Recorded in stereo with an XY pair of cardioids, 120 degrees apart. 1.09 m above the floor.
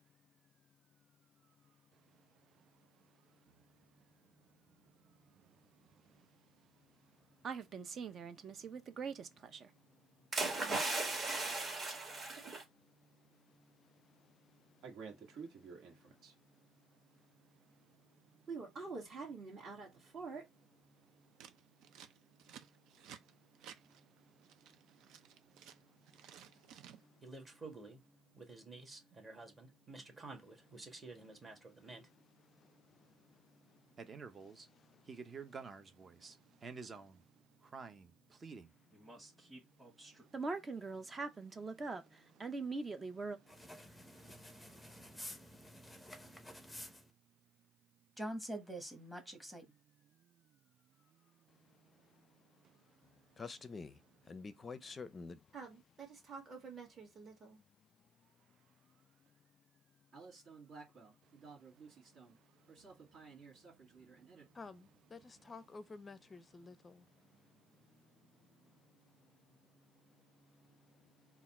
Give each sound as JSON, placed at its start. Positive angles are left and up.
{"t": 7.4, "sound": "a woman speaking", "azimuth_deg": -40, "distance_m": 0.7}
{"t": 10.3, "sound": "a splash", "azimuth_deg": -25, "distance_m": 2.0}
{"t": 14.8, "sound": "a man speaking", "azimuth_deg": -60, "distance_m": 1.5}
{"t": 18.5, "sound": "a woman speaking", "azimuth_deg": -40, "distance_m": 1.9}
{"t": 21.4, "sound": "scissors", "azimuth_deg": -65, "distance_m": 0.6}
{"t": 27.2, "sound": "a man speaking", "azimuth_deg": -20, "distance_m": 1.6}
{"t": 34.0, "sound": "a man speaking", "azimuth_deg": -25, "distance_m": 0.8}
{"t": 38.9, "sound": "a man speaking", "azimuth_deg": -10, "distance_m": 1.8}
{"t": 40.3, "sound": "a woman speaking", "azimuth_deg": -20, "distance_m": 0.5}
{"t": 43.5, "sound": "writing", "azimuth_deg": 10, "distance_m": 0.7}
{"t": 48.2, "sound": "a woman speaking", "azimuth_deg": 0, "distance_m": 1.3}
{"t": 53.4, "sound": "a man speaking", "azimuth_deg": 35, "distance_m": 0.6}
{"t": 55.5, "sound": "a woman speaking", "azimuth_deg": -30, "distance_m": 2.0}
{"t": 60.1, "sound": "a man speaking", "azimuth_deg": -55, "distance_m": 2.5}
{"t": 64.5, "sound": "a woman speaking", "azimuth_deg": 30, "distance_m": 0.5}